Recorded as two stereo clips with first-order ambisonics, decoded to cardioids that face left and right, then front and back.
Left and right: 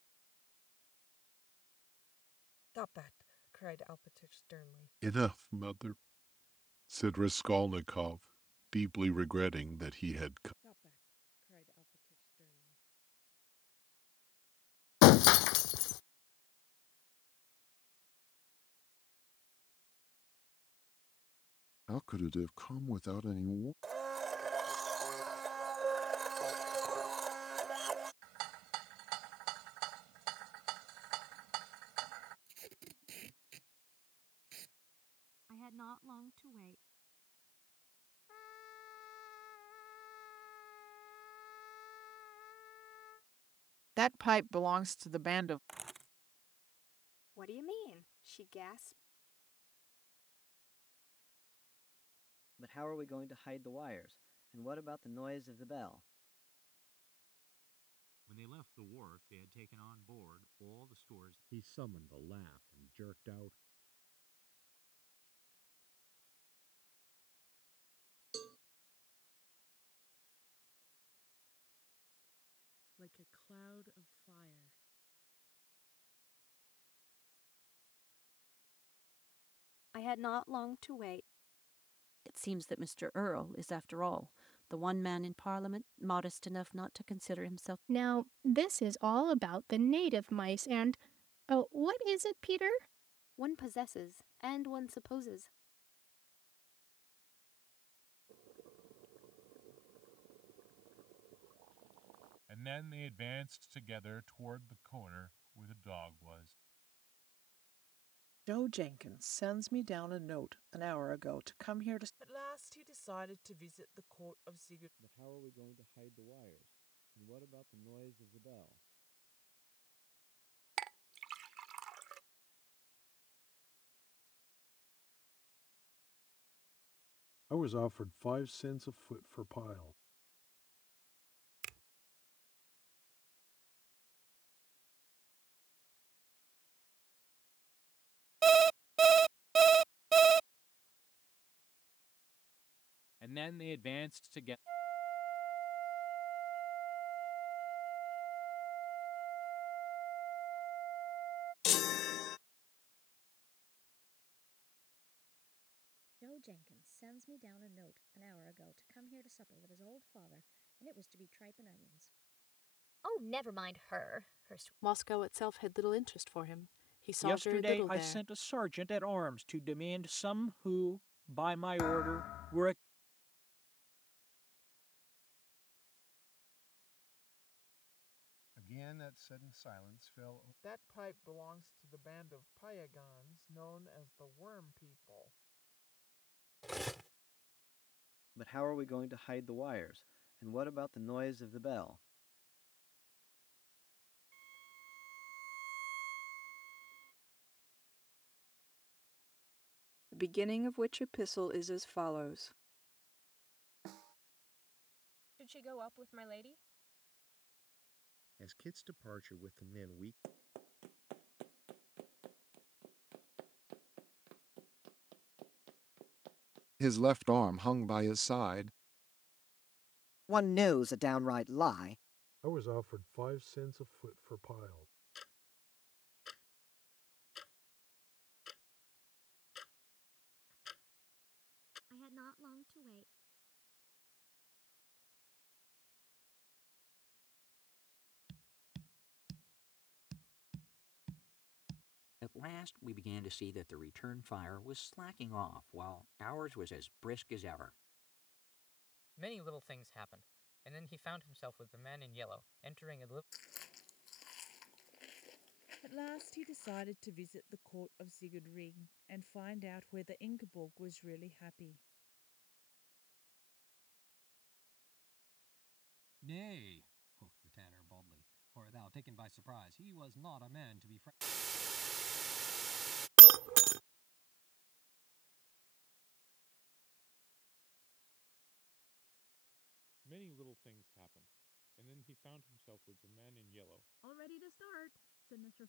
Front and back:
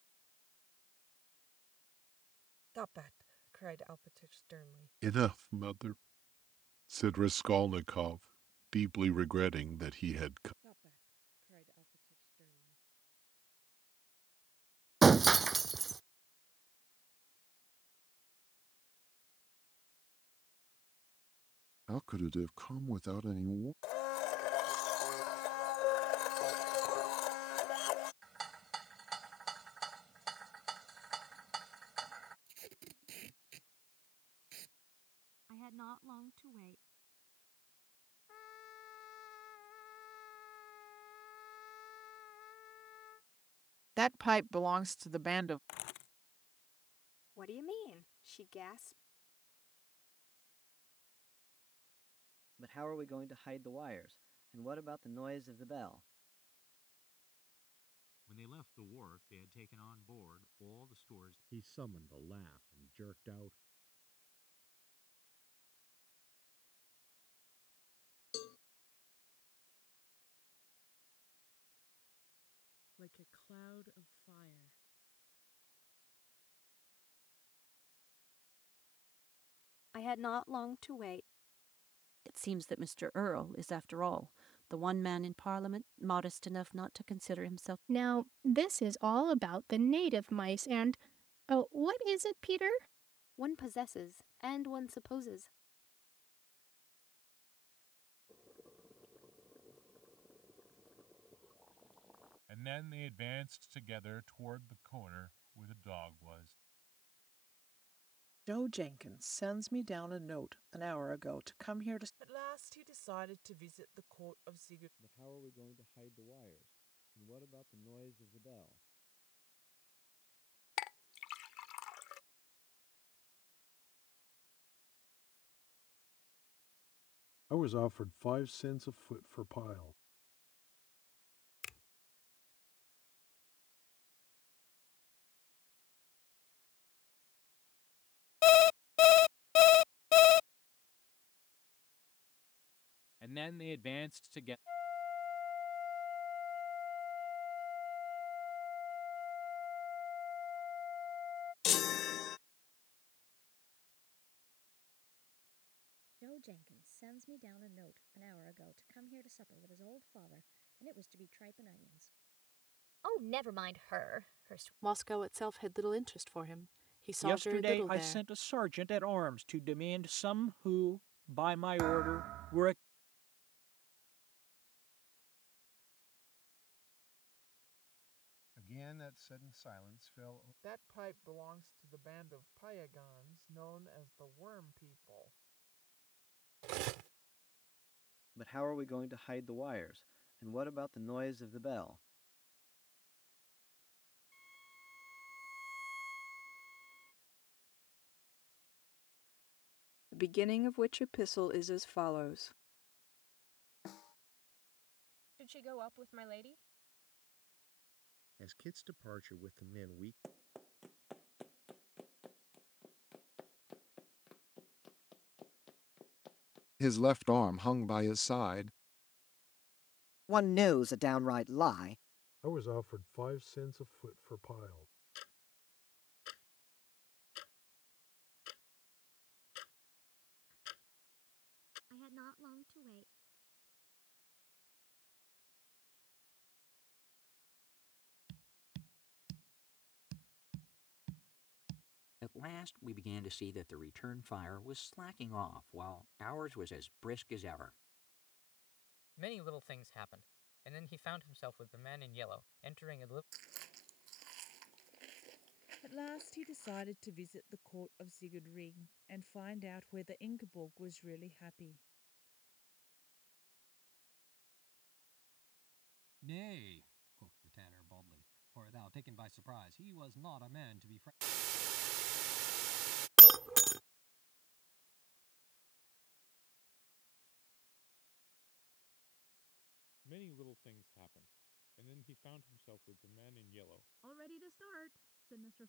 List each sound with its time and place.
2.8 s a woman speaking: 125° left
5.0 s a man speaking: 160° right
10.6 s a woman speaking: 155° left
15.0 s breaking glass: 110° left
21.9 s a man speaking: 130° left
23.8 s a blender: 20° right
28.2 s a rattle: 110° right
32.5 s tape being pulled: 140° right
35.5 s a woman speaking: 150° right
38.3 s a trumpet: 45° left
44.0 s a woman speaking: 120° right
45.7 s a camera shutter: 10° right
47.4 s a woman speaking: 50° left
52.6 s a man speaking: 160° left
58.3 s a man speaking: 60° right
61.5 s a man speaking: 110° right
68.3 s a cowbell: 25° right
73.0 s a woman speaking: 10° left
79.9 s a woman speaking: 55° left
82.2 s a woman speaking: 170° right
87.9 s a woman speaking: 135° right
93.4 s a woman speaking: 55° left
98.3 s boiling: 85° right
102.5 s a man speaking: 150° right
108.5 s a woman speaking: 105° right
112.2 s a woman speaking: 175° right
115.0 s a man speaking: 75° right
120.8 s a clink: 40° right
127.5 s a man speaking: 25° left
131.6 s a finger snap: 60° right
138.4 s an alarm clock: 25° right
143.2 s a man speaking: 65° left
144.7 s a flute: 55° right
151.6 s a chime: 50° left
156.2 s a woman speaking: 165° right
163.0 s a woman speaking: 175° right
164.8 s a woman speaking: 100° left
167.2 s a man speaking: 175° right
171.8 s a thud: 140° left
178.6 s a man speaking: 70° left
180.6 s a woman speaking: 150° left
186.6 s cutlery clinking: straight behind
188.4 s a man speaking: 80° left
194.3 s a violin: 90° right
200.1 s a woman speaking: 5° right
203.8 s a snare drum: 45° right
205.4 s a woman speaking: 165° right
208.4 s a man speaking: 155° right
210.2 s running footsteps: 105° right; by 216.7 s 65° right
216.8 s a man speaking: 60° right
220.3 s a man speaking: 35° left
222.4 s a man speaking: 55° right
225.2 s ticking: 20° left
231.9 s a woman speaking: 155° right
238.3 s tapping: 160° right
242.2 s a man speaking: 55° left
249.2 s a man speaking: 5° left
253.3 s chewing: 145° left
255.8 s a woman speaking: 60° left
266.2 s a man speaking: 150° right
271.2 s a hiss: 160° right
273.2 s breaking glass: 110° right
280.1 s a man speaking: 5° right
284.0 s a woman speaking: 95° left